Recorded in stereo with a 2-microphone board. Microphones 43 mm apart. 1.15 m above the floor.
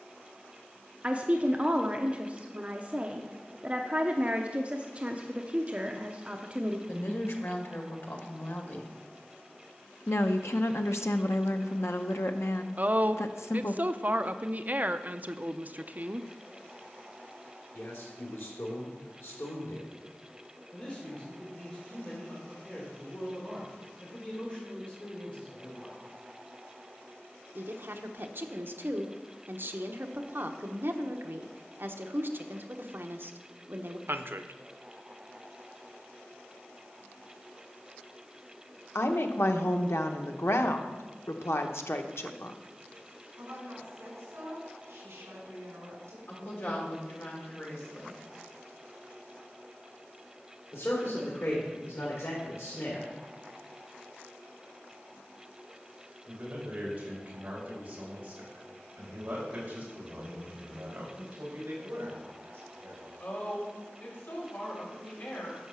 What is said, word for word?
I speak in all our interests when I say that a private marriage gives us a chance for the future as opportunity. The knitters round her were talking loudly. No, you cannot understand what I learned from that illiterate man. Oh, that simple... it's so far up in the air, answered old Mister King. Yes, it was stone, stone made. For this reason, it leaves too many unprepared for the world of art and for the emotional experiences of real life. Edith had her pet chickens, too, and she and her papa could never agree as to whose chickens were the finest when they were... Hundred. I make my home down in the ground, replied Striped Chipmunk. Have I not said so? She sharply interrupted. Uncle John looked around curiously. The surface of the crater is not exactly a snare. Within a day or two, King Arthur was somewhat sick, and he let pitches behind him to find out which bogie they were. Oh, it's so far up in the air,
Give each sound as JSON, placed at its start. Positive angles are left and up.
{"t": 1.0, "sound": "a woman speaking", "side_deg": -30, "distance_m": 0.7}
{"t": 6.9, "sound": "a woman speaking", "side_deg": 65, "distance_m": 1.6}
{"t": 10.1, "sound": "a woman speaking", "side_deg": 75, "distance_m": 0.6}
{"t": 12.8, "sound": "a woman speaking", "side_deg": -40, "distance_m": 0.5}
{"t": 17.7, "sound": "a man speaking", "side_deg": 85, "distance_m": 3.0}
{"t": 20.7, "sound": "a man speaking", "side_deg": 25, "distance_m": 3.0}
{"t": 27.6, "sound": "a woman speaking", "side_deg": -55, "distance_m": 0.9}
{"t": 34.1, "sound": "a man speaking", "side_deg": -55, "distance_m": 0.7}
{"t": 39.0, "sound": "a woman speaking", "side_deg": 70, "distance_m": 0.9}
{"t": 43.4, "sound": "a woman speaking", "side_deg": -65, "distance_m": 5.5}
{"t": 46.3, "sound": "a woman speaking", "side_deg": 50, "distance_m": 4.0}
{"t": 50.7, "sound": "a man speaking", "side_deg": 85, "distance_m": 2.5}
{"t": 56.3, "sound": "a man speaking", "side_deg": -30, "distance_m": 5.0}
{"t": 61.2, "sound": "a man speaking", "side_deg": -55, "distance_m": 5.0}
{"t": 63.2, "sound": "a woman speaking", "side_deg": 50, "distance_m": 4.5}